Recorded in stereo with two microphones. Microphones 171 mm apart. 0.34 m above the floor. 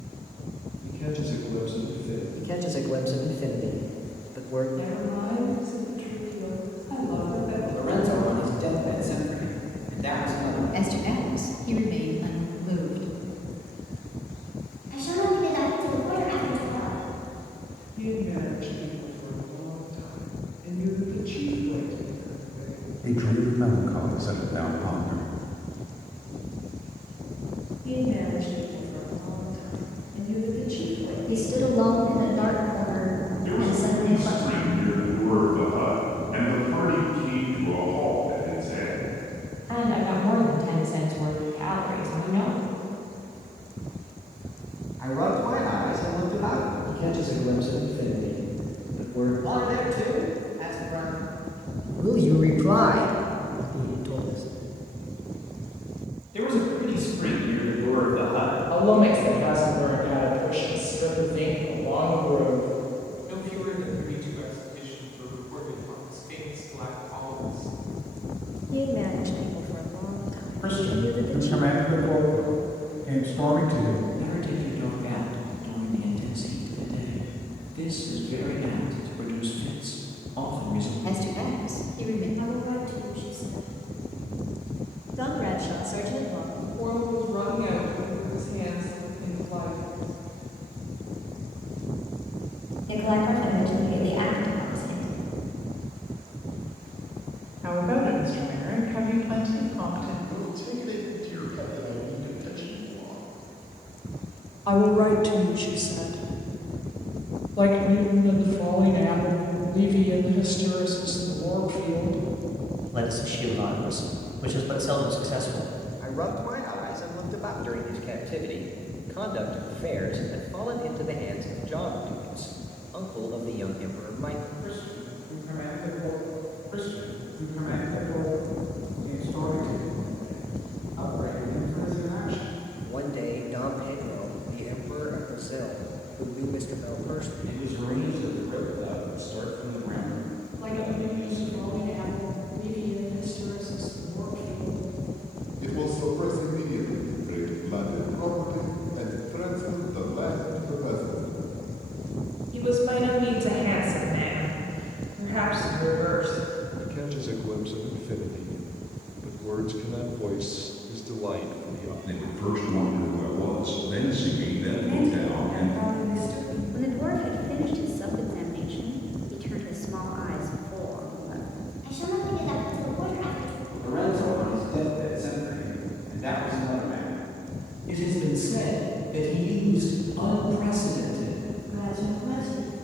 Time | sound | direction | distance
0.8 | a man speaking | 50° left (ahead or behind) | 2.5 m
2.4 | a man speaking | 15° left (ahead or behind) | 1.0 m
4.8 | a woman speaking | 30° left (ahead or behind) | 3 m
7.7 | a man speaking | 40° left (ahead or behind) | 1.9 m
10.7 | a woman speaking | 55° left (ahead or behind) | 1.4 m
14.9 | a woman speaking | 60° left (ahead or behind) | 2.5 m
18.0 | a woman speaking | 60° left (ahead or behind) | 3 m
23.0 | a man speaking | 15° left (ahead or behind) | 1.7 m
27.8 | a woman speaking | 60° left (ahead or behind) | 2.5 m
31.3 | a woman speaking | 20° left (ahead or behind) | 2.0 m
33.4 | a man speaking | 50° left (ahead or behind) | 1.9 m
39.7 | a woman speaking | 20° left (ahead or behind) | 2.5 m
45.0 | a man speaking | 15° left (ahead or behind) | 2.5 m
46.9 | a man speaking | 30° left (ahead or behind) | 1.4 m
49.4 | a man speaking | 15° right (ahead or behind) | 2.5 m
52.0 | a man speaking | 15° right (ahead or behind) | 1.2 m
56.3 | a man speaking | 45° left (ahead or behind) | 1.8 m
58.7 | a woman speaking | 40° left (ahead or behind) | 1.3 m
63.3 | a woman speaking | 10° left (ahead or behind) | 3 m
68.7 | a woman speaking | 20° left (ahead or behind) | 0.8 m
70.6 | a man speaking | 10° left (ahead or behind) | 2 m
74.2 | a man speaking | 30° left (ahead or behind) | 1.4 m
81.0 | a woman speaking | 15° left (ahead or behind) | 1.4 m
82.4 | a woman speaking | 50° left (ahead or behind) | 2 m
85.2 | a woman speaking | 15° left (ahead or behind) | 1.1 m
86.5 | a woman speaking | 35° left (ahead or behind) | 1.2 m
92.9 | a woman speaking | 35° left (ahead or behind) | 2 m
97.6 | a woman speaking | 10° right (ahead or behind) | 1.5 m
100.3 | a man speaking | 25° left (ahead or behind) | 2 m
104.7 | a woman speaking | 25° left (ahead or behind) | 1.0 m
107.6 | a woman speaking | 30° left (ahead or behind) | 1.5 m
112.9 | a man speaking | 25° right (ahead or behind) | 1.6 m
116.0 | a man speaking | 20° left (ahead or behind) | 0.9 m
117.6 | a man speaking | 5° left (ahead or behind) | 1.2 m
124.6 | a man speaking | 40° left (ahead or behind) | 2.0 m
126.7 | a man speaking | 35° left (ahead or behind) | 3 m
132.8 | a man speaking | 30° left (ahead or behind) | 0.9 m
137.4 | a man speaking | 15° right (ahead or behind) | 3 m
140.6 | a woman speaking | 5° left (ahead or behind) | 3 m
145.6 | a man speaking | 45° left (ahead or behind) | 1.8 m
152.5 | a woman speaking | 30° right (ahead or behind) | 1.7 m
156.8 | a man speaking | 5° right (ahead or behind) | 0.9 m
162.1 | a man speaking | 10° left (ahead or behind) | 3 m
164.8 | a woman speaking | 10° right (ahead or behind) | 2.5 m
166.7 | a woman speaking | centre (ahead or behind) | 1.2 m
171.8 | a woman speaking | 45° left (ahead or behind) | 2.5 m
173.7 | a man speaking | 10° left (ahead or behind) | 2.0 m
177.9 | a man speaking | 50° left (ahead or behind) | 2.5 m
181.7 | a woman speaking | 25° right (ahead or behind) | 2.5 m